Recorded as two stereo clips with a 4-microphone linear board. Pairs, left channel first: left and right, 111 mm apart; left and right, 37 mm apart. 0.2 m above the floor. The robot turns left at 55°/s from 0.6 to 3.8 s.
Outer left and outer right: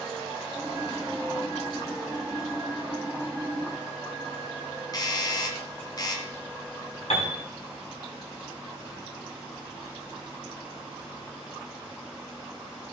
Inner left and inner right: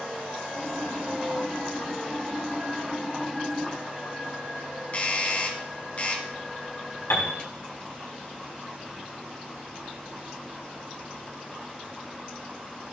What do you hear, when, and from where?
4.9 s a doorbell: 40° left (ahead or behind), 2 m
7.1 s a piano: 85° left, 4 m